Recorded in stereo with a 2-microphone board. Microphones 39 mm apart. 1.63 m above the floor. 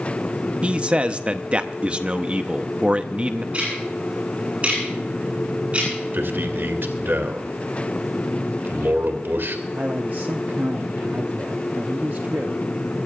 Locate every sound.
0.6 s a man speaking: 30° right (ahead or behind), 0.7 m
3.5 s ticking: 30° right (ahead or behind), 8.5 m
6.1 s a man speaking: 60° right (ahead or behind), 2.5 m
9.7 s a man speaking: 55° right (ahead or behind), 0.8 m